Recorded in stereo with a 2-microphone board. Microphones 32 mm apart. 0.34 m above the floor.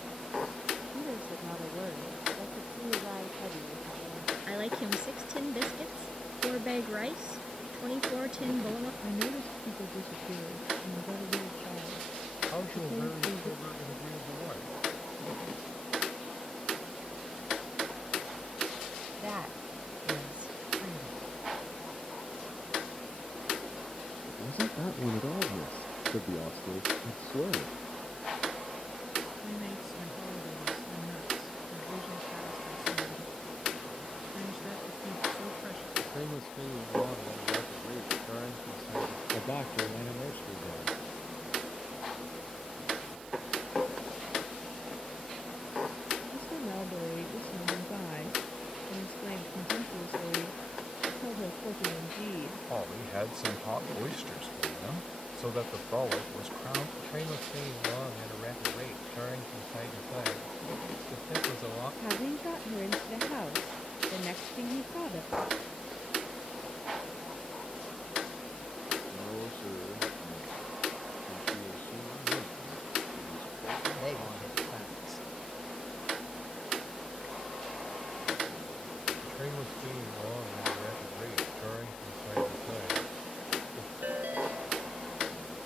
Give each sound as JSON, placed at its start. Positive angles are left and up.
{"t": 0.9, "sound": "a woman speaking", "side_deg": -45}
{"t": 4.5, "sound": "a woman speaking", "side_deg": -25}
{"t": 9.0, "sound": "a woman speaking", "side_deg": 40}
{"t": 12.5, "sound": "a man speaking", "side_deg": 45}
{"t": 19.2, "sound": "a woman speaking", "side_deg": -40}
{"t": 24.3, "sound": "a man speaking", "side_deg": 45}
{"t": 29.4, "sound": "a woman speaking", "side_deg": -5}
{"t": 36.0, "sound": "a man speaking", "side_deg": 15}
{"t": 39.3, "sound": "a man speaking", "side_deg": 60}
{"t": 46.3, "sound": "a woman speaking", "side_deg": 45}
{"t": 52.7, "sound": "a man speaking", "side_deg": -20}
{"t": 57.0, "sound": "a man speaking", "side_deg": 30}
{"t": 62.0, "sound": "a woman speaking", "side_deg": 25}
{"t": 65.3, "sound": "knocking", "side_deg": -20}
{"t": 69.1, "sound": "a man speaking", "side_deg": 60}
{"t": 74.0, "sound": "a man speaking", "side_deg": 5}
{"t": 79.2, "sound": "a man speaking", "side_deg": -15}
{"t": 84.0, "sound": "a ringtone", "side_deg": -75}